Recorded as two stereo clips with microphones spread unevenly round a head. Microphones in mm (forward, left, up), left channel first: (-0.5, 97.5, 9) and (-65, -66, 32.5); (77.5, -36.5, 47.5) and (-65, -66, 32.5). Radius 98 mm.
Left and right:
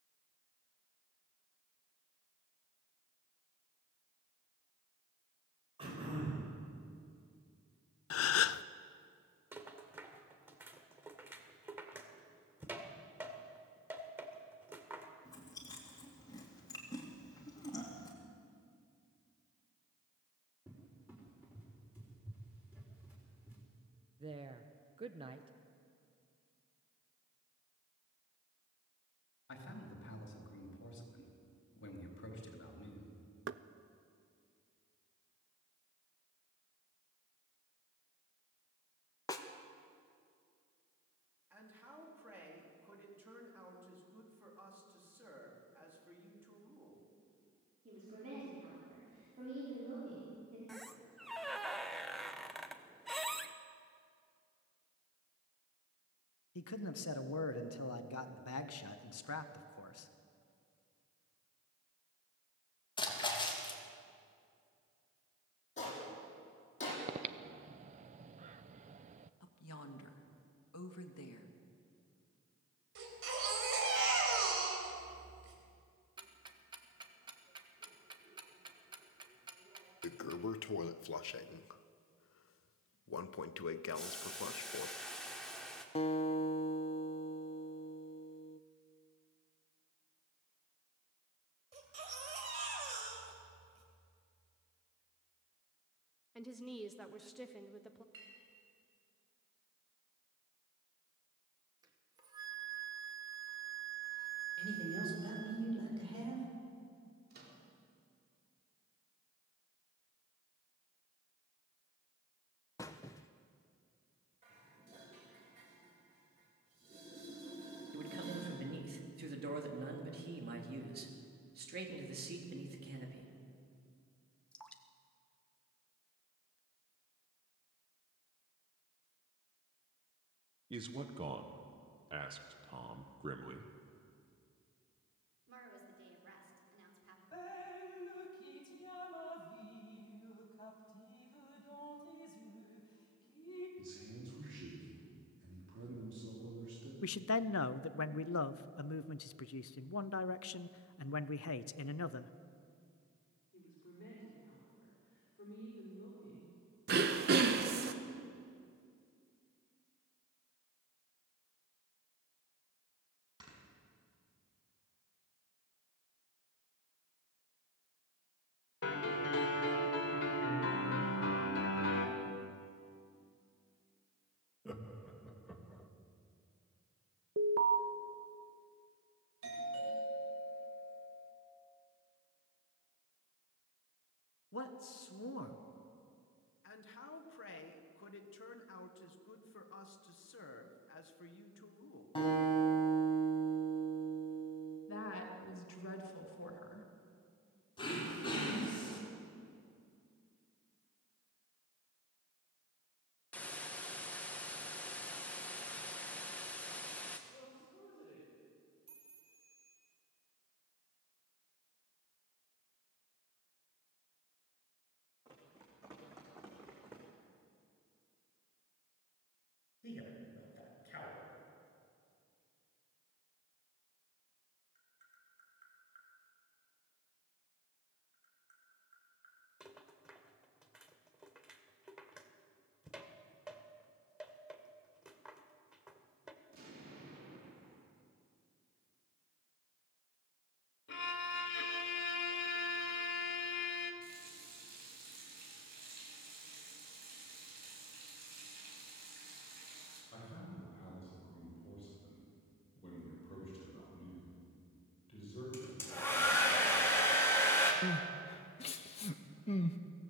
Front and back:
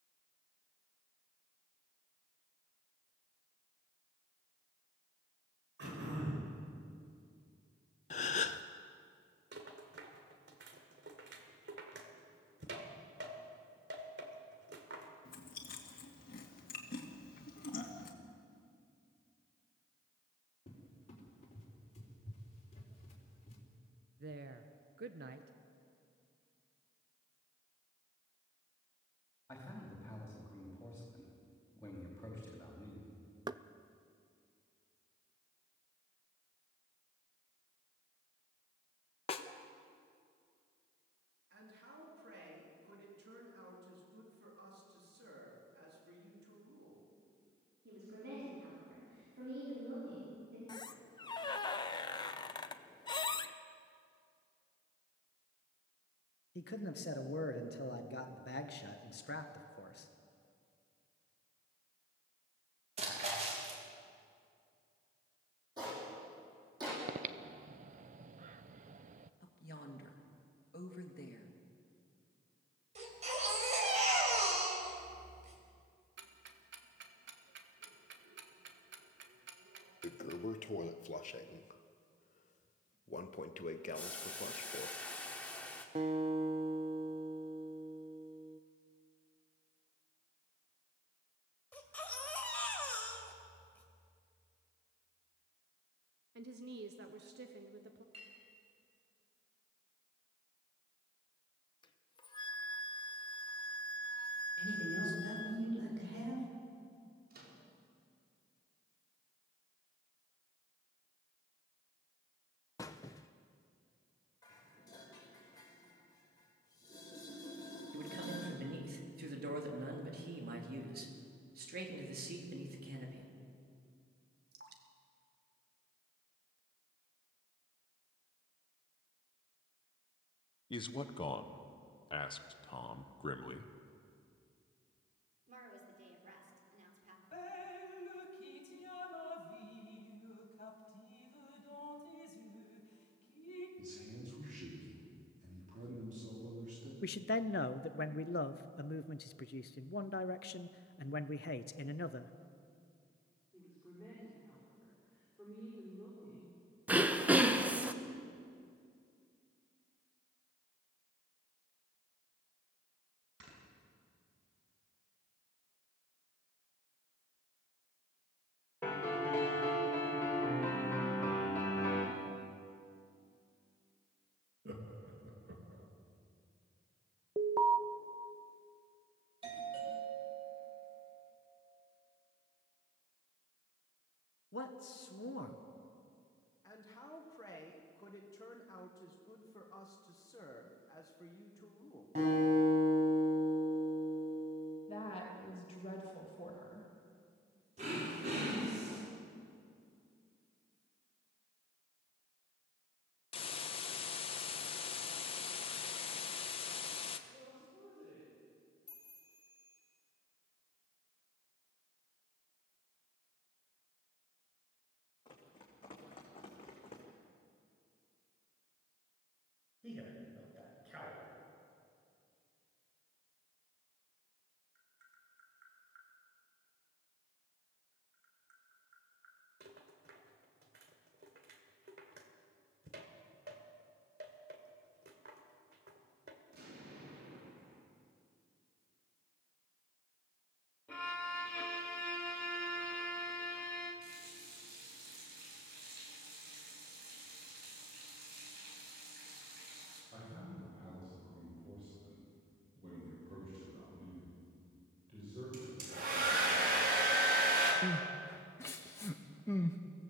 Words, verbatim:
There. Good night. I found the palace of green porcelain when we approached it about noon. And how, pray, could it turn out as good for us to serve as for you to rule? He was prevented, however, from even looking in person. He couldn't have said a word until I'd gotten the bag shut and strapped, of course. Up yonder, over there. The Gerber toilet flushing. one point two eight gallons per flush pour. And his knees that were stiffened with the pl- Anything else about me you'd like to have? It would come in from beneath, through the door that none but he might use, straight into the seat beneath the canopy. Is what gone? Asked Tom grimly. Tomorrow is the day of rest, announced Papa. Belle qui tient ma vie, captive dans tes yeux. His hands were shaking, and he prided himself on their steadiness. We should then know that when we love, a movement is produced in one direction, and when we hate, in another. He was prevented, however, from even looking. What swarm? And how, pray, could it turn out as good for us to serve as for you to rule? That is dreadful for her. Here, not that coward. I found the palace of green porcelain when we approached it about noon. Deserted.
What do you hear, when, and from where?
5.8 s throat clearing: 170° right, 8.5 m
8.1 s a gasp: 65° left, 0.5 m
9.5 s a rattle: 175° left, 2 m
15.2 s chewing: 10° right, 2 m
20.7 s a cupboard door: 30° right, 3.5 m
24.2 s a woman speaking: 160° right, 0.9 m
29.5 s a man speaking: 90° left, 4 m
33.5 s knocking: 105° right, 0.6 m
39.3 s a snare drum: 5° right, 1.0 m
41.5 s a man speaking: 170° left, 4.5 m
47.9 s a woman speaking: 160° right, 5 m
50.7 s a squeak: 30° right, 0.7 m
56.5 s a man speaking: 50° left, 1.3 m
63.0 s a splash: 135° left, 3 m
65.8 s a gunshot: 120° left, 10 m
67.1 s breathing: 140° right, 0.6 m
69.4 s a woman speaking: 55° left, 1.9 m
73.0 s a baby crying: 120° right, 4.5 m
76.2 s ticking: 175° right, 1.7 m
80.0 s a toilet flushing: 65° left, 0.5 m
83.9 s boiling: 35° right, 1.3 m
86.0 s a guitar: 130° left, 0.9 m
91.7 s a baby crying: 60° right, 2.5 m
96.3 s a woman speaking: 160° left, 1.0 m
98.1 s a clink: 120° right, 5.5 m
101.8 s a flute: 45° right, 1.1 m
104.6 s a man speaking: 170° right, 7 m
107.3 s a microwave: 145° right, 4 m
112.8 s a squeak: 5° right, 0.6 m
114.4 s dishes clattering: 50° right, 5.5 m
117.9 s a man speaking: 145° right, 3 m
124.5 s dripping: 155° left, 1.4 m
130.7 s a man speaking: 45° right, 1.1 m
135.5 s a woman speaking: 130° right, 4 m
137.3 s dripping: 5° right, 2 m
143.8 s a man speaking: 130° right, 4 m
147.0 s a man speaking: 50° left, 0.7 m
153.5 s a woman speaking: 110° left, 6 m
156.9 s throat clearing: 85° right, 1.1 m
163.4 s snoring: 175° right, 6 m
168.8 s a piano: 90° left, 2.5 m
174.7 s laughter: 160° left, 2.5 m
177.4 s an alarm: 100° right, 1.3 m
179.4 s a doorbell: 110° right, 9.5 m
184.5 s a man speaking: 35° left, 1.1 m
186.6 s a man speaking: 85° left, 1.7 m
192.2 s a guitar: 135° left, 7 m
194.9 s a woman speaking: 75° left, 3 m
197.8 s throat clearing: 135° left, 5.5 m
203.3 s a hiss: 20° right, 0.9 m
207.3 s a woman speaking: 135° left, 5.5 m
208.9 s a chime: 45° right, 5.5 m
215.2 s running footsteps: 45° right, 5 m; by 217.0 s 35° right, 4.5 m
219.8 s a man speaking: 110° left, 9 m
224.8 s tapping: 160° right, 3.5 m
229.6 s a rattle: 170° left, 1.8 m
236.4 s an explosion: 155° right, 4.5 m
240.9 s a violin: 90° left, 1.7 m
244.0 s a running tap: 150° right, 8 m
250.1 s a man speaking: 130° left, 7.5 m
255.5 s a hair dryer: 145° left, 3.5 m
257.8 s crying: 45° left, 0.9 m